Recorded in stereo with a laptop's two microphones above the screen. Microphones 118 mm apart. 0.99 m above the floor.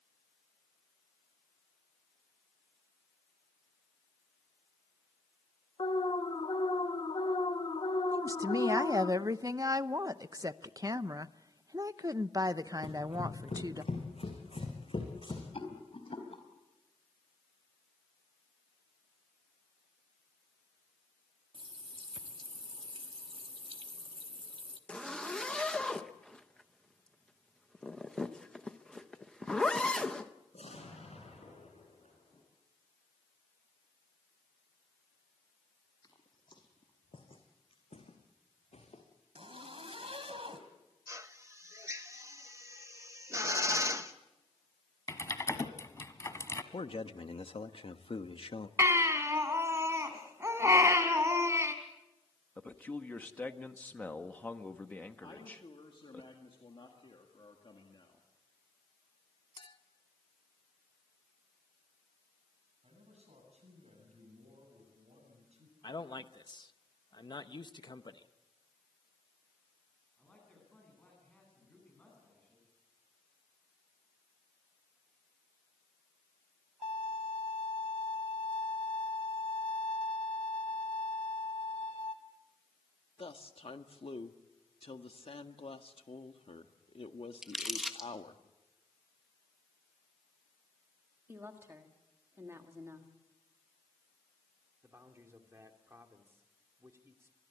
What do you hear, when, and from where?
5.8 s an alarm: 50° left (ahead or behind), 1.4 m
8.1 s a woman speaking: 35° right (ahead or behind), 0.7 m
12.8 s running footsteps: 80° left, 6 m; by 15.4 s 50° left (ahead or behind), 5 m
15.6 s a rattle: 60° left (ahead or behind), 4 m
21.5 s a running tap: 50° right (ahead or behind), 1.2 m
24.9 s a zipper: 10° left (ahead or behind), 0.8 m
30.5 s an explosion: 80° left, 7.5 m
36.0 s footsteps: 35° left (ahead or behind), 2 m; by 39.0 s 75° left (ahead or behind), 4 m
39.4 s a zipper: 60° right (ahead or behind), 2.0 m
41.1 s a drill: 25° right (ahead or behind), 0.8 m
45.1 s typing on a keyboard: 25° left (ahead or behind), 1.4 m
46.7 s a man speaking: 55° left (ahead or behind), 1.3 m
48.8 s a baby crying: 25° right (ahead or behind), 2.5 m
52.6 s a man speaking: 15° left (ahead or behind), 1.6 m
55.2 s a man speaking: 50° left (ahead or behind), 1.9 m
59.6 s a clink: 55° left (ahead or behind), 1.6 m
62.8 s a man speaking: 85° right, 8.5 m
65.8 s a man speaking: 45° left (ahead or behind), 0.8 m
70.2 s a man speaking: 15° left (ahead or behind), 9 m
76.8 s a violin: 55° left (ahead or behind), 1.5 m
83.2 s a woman speaking: 60° left (ahead or behind), 1.5 m
87.4 s crumpling: 5° right (ahead or behind), 1.3 m
91.3 s a woman speaking: 25° right (ahead or behind), 1.7 m
94.8 s a man speaking: 25° right (ahead or behind), 3 m